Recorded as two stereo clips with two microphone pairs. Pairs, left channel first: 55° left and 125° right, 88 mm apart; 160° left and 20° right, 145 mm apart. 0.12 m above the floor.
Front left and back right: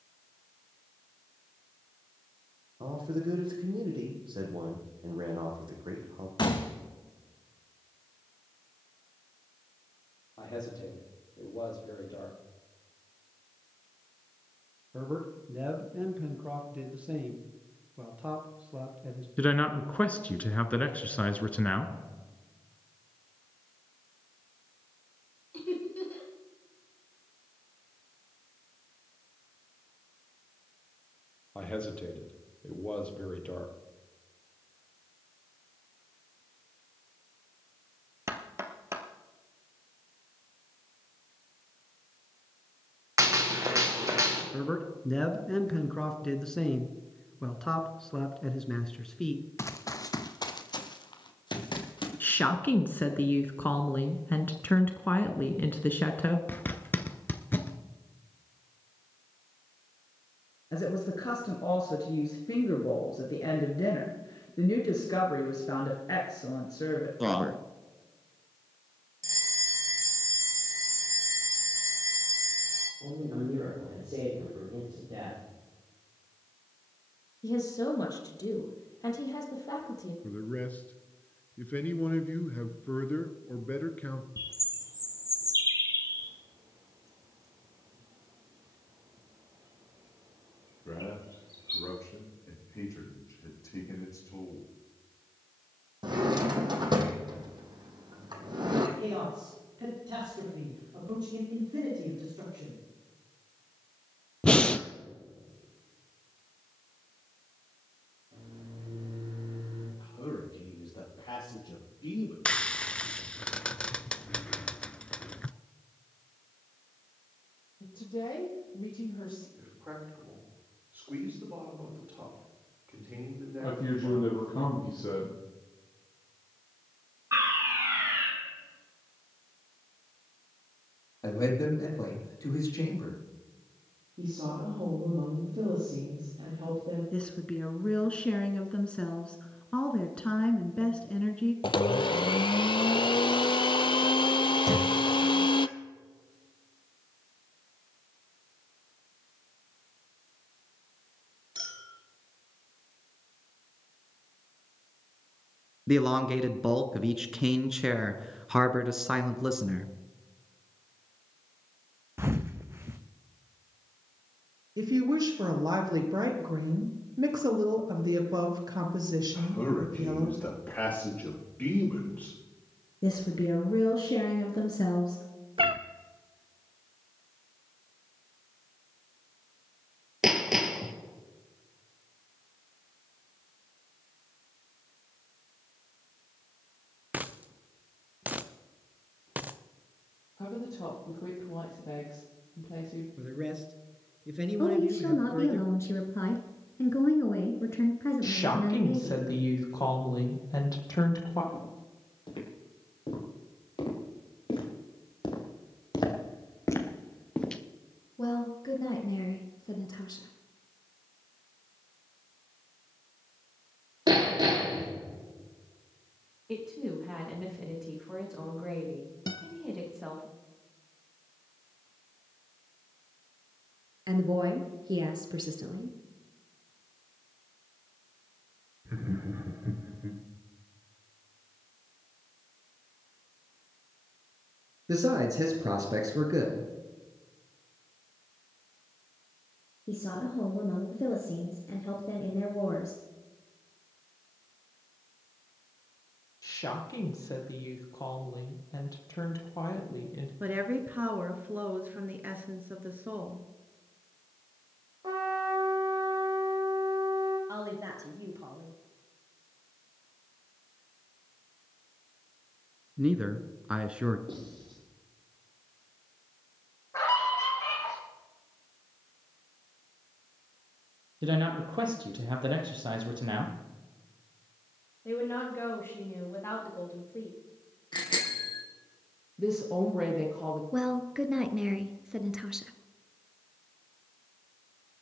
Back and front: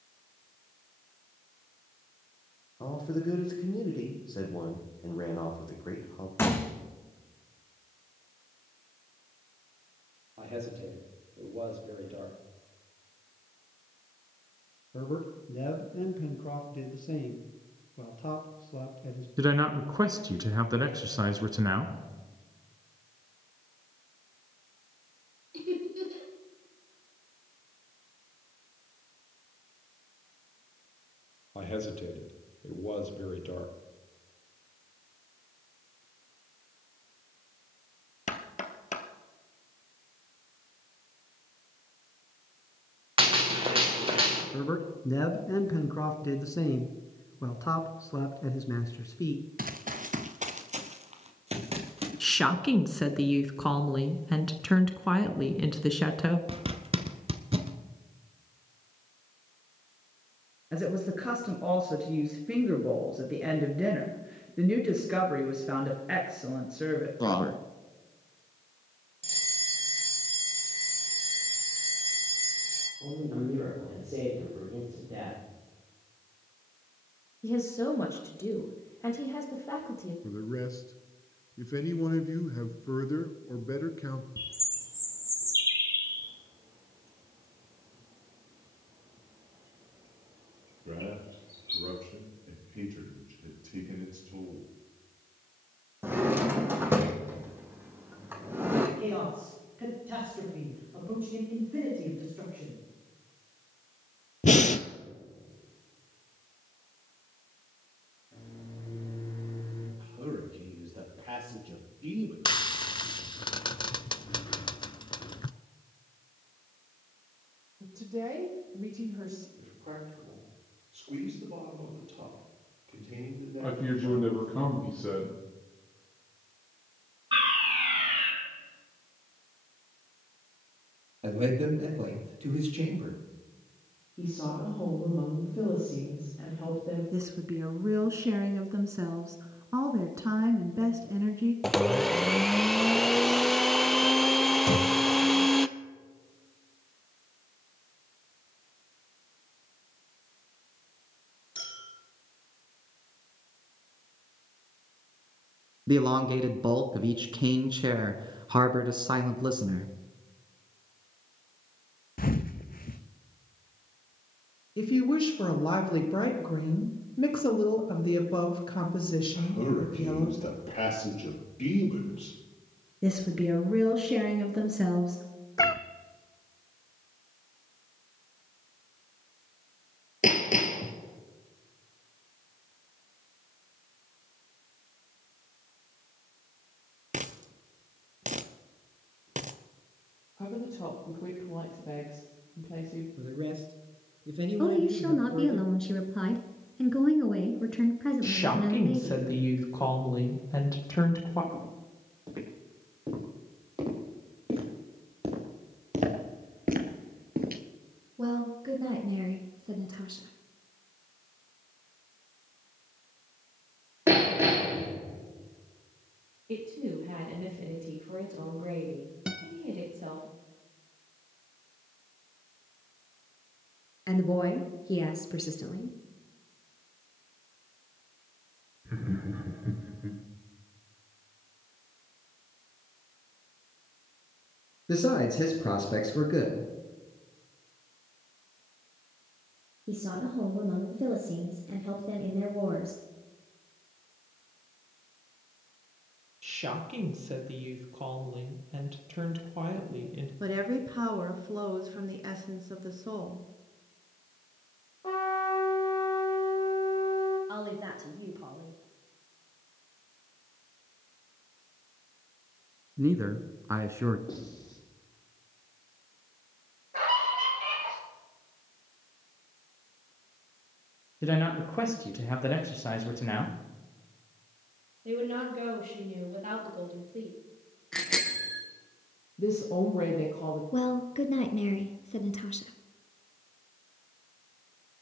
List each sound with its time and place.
2.8 s a man speaking: 140° right, 4 m
6.4 s a gunshot: 85° left, 2 m
10.4 s a man speaking: 20° left, 8 m
14.9 s a man speaking: 160° left, 3 m
19.4 s a man speaking: straight ahead, 1.3 m
25.5 s laughter: 15° right, 6 m
31.6 s a man speaking: 130° left, 3 m
38.3 s knocking: straight behind, 1.7 m
43.2 s a gunshot: 75° right, 4 m
44.5 s a man speaking: 130° left, 1.6 m
49.6 s running footsteps: 5° right, 1.2 m; by 52.1 s 30° left, 3 m
52.2 s a woman speaking: 70° left, 1.1 m
56.5 s a zipper: 5° right, 1.0 m
60.7 s a woman speaking: 60° left, 2.5 m
67.2 s a man speaking: 150° left, 1.1 m
69.2 s a bell: 165° right, 1.7 m
73.0 s a man speaking: 85° right, 10 m
77.4 s a woman speaking: 90° left, 4 m
80.2 s a man speaking: 110° left, 1.4 m
84.4 s a bird: 85° right, 2 m
90.8 s a man speaking: 5° left, 5.5 m
96.0 s a drawer: 95° right, 2.5 m
99.0 s a man speaking: 95° right, 9 m
104.4 s breathing: 130° left, 0.8 m
108.3 s a microwave: 130° right, 9.5 m
110.0 s a man speaking: 35° left, 7.5 m
112.5 s frying: 125° left, 0.5 m
117.8 s a woman speaking: 45° left, 6.5 m
119.6 s a man speaking: 60° right, 9.5 m
123.6 s a man speaking: 80° left, 3.5 m
127.3 s a fire alarm: 75° right, 9 m
131.2 s a man speaking: 10° left, 4.5 m
134.2 s a woman speaking: 125° right, 8.5 m
137.1 s a woman speaking: straight ahead, 1.4 m
141.6 s a blender: 70° left, 0.6 m
144.7 s a clunk: 165° right, 1.3 m
151.6 s a clink: 145° right, 9 m
155.9 s a man speaking: 45° right, 1.2 m
162.2 s a thud: 175° left, 1.0 m
164.8 s a woman speaking: 155° right, 2.5 m
169.3 s a man speaking: 125° left, 7 m
173.0 s a woman speaking: 65° left, 2.5 m
175.6 s a cat meowing: 135° right, 0.9 m
180.2 s hammering: 150° left, 1.8 m
187.1 s a dropped coin: 55° right, 1.0 m
190.4 s a woman speaking: 95° left, 5 m
193.2 s a man speaking: 45° right, 2 m
194.6 s a woman speaking: 75° left, 1.4 m
198.2 s a woman speaking: 95° left, 4 m
201.5 s footsteps: 45° left, 7.5 m; by 207.6 s 30° right, 1.8 m
208.2 s a woman speaking: 30° left, 3 m
214.1 s hammering: 95° right, 10 m
216.5 s a woman speaking: 40° right, 6.5 m
219.3 s a guitar: 60° left, 1.6 m
224.1 s a woman speaking: 140° right, 2.5 m
228.8 s laughter: 90° right, 2 m
234.9 s a man speaking: 150° right, 2 m
239.9 s a woman speaking: 15° left, 2.5 m
246.4 s a woman speaking: 15° left, 3.5 m
250.4 s a woman speaking: 70° right, 1.9 m
255.0 s a trumpet: 150° right, 4.5 m
257.5 s a woman speaking: 80° right, 3 m
263.0 s a man speaking: 65° right, 1.2 m
264.3 s writing: 135° right, 10 m
266.9 s a scream: straight ahead, 5.5 m
271.2 s a man speaking: 130° right, 2.5 m
275.1 s a woman speaking: 5° right, 5 m
277.9 s a bicycle bell: 75° left, 4.5 m
279.4 s a woman speaking: 150° left, 2 m
280.7 s a woman speaking: 155° left, 1.5 m